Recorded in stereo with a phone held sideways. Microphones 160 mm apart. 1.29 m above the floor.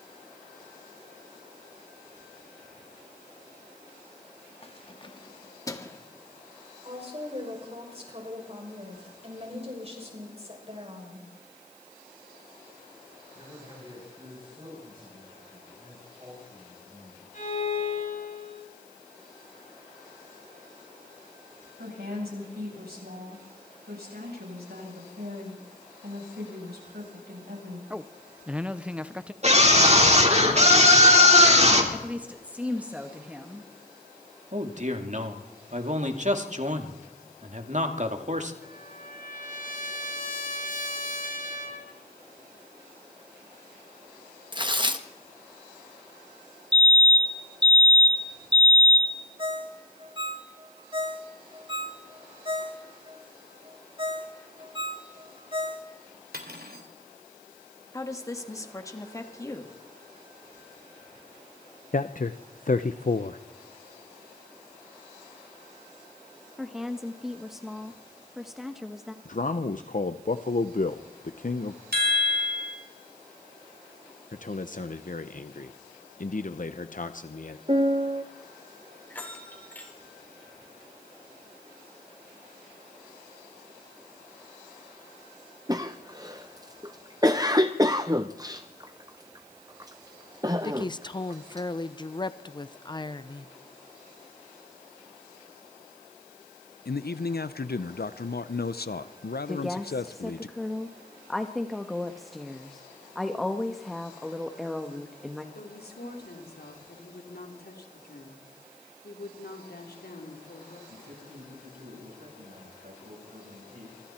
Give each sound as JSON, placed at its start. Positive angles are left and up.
{"t": 4.6, "sound": "keys jangling", "side_deg": 40, "distance_m": 1.4}
{"t": 6.8, "sound": "a woman speaking", "side_deg": -40, "distance_m": 7.0}
{"t": 13.3, "sound": "a man speaking", "side_deg": -25, "distance_m": 8.0}
{"t": 17.3, "sound": "a violin", "side_deg": 55, "distance_m": 6.0}
{"t": 21.8, "sound": "a woman speaking", "side_deg": -85, "distance_m": 9.0}
{"t": 27.9, "sound": "a man speaking", "side_deg": -5, "distance_m": 0.8}
{"t": 29.4, "sound": "a scream", "side_deg": -45, "distance_m": 4.5}
{"t": 31.9, "sound": "a woman speaking", "side_deg": -10, "distance_m": 2.0}
{"t": 34.5, "sound": "a man speaking", "side_deg": -50, "distance_m": 2.5}
{"t": 38.6, "sound": "a trumpet", "side_deg": 60, "distance_m": 2.0}
{"t": 44.5, "sound": "tearing paper", "side_deg": -30, "distance_m": 1.3}
{"t": 46.7, "sound": "a fire alarm", "side_deg": -30, "distance_m": 1.6}
{"t": 49.4, "sound": "a ringtone", "side_deg": -35, "distance_m": 2.5}
{"t": 56.3, "sound": "cutlery clinking", "side_deg": -75, "distance_m": 3.0}
{"t": 57.9, "sound": "a woman speaking", "side_deg": 20, "distance_m": 2.0}
{"t": 61.9, "sound": "a man speaking", "side_deg": 55, "distance_m": 0.7}
{"t": 66.6, "sound": "a woman speaking", "side_deg": 0, "distance_m": 1.1}
{"t": 69.2, "sound": "a man speaking", "side_deg": 55, "distance_m": 0.8}
{"t": 71.9, "sound": "a chime", "side_deg": -90, "distance_m": 4.5}
{"t": 74.3, "sound": "a man speaking", "side_deg": 55, "distance_m": 0.9}
{"t": 77.7, "sound": "a piano", "side_deg": -35, "distance_m": 1.4}
{"t": 79.1, "sound": "a bell", "side_deg": 10, "distance_m": 4.0}
{"t": 85.7, "sound": "a cough", "side_deg": -25, "distance_m": 0.7}
{"t": 90.6, "sound": "a woman speaking", "side_deg": 30, "distance_m": 0.9}
{"t": 96.8, "sound": "a man speaking", "side_deg": 80, "distance_m": 0.7}
{"t": 99.5, "sound": "a woman speaking", "side_deg": 0, "distance_m": 1.3}
{"t": 105.5, "sound": "a woman speaking", "side_deg": 90, "distance_m": 3.5}
{"t": 110.9, "sound": "a man speaking", "side_deg": -65, "distance_m": 8.5}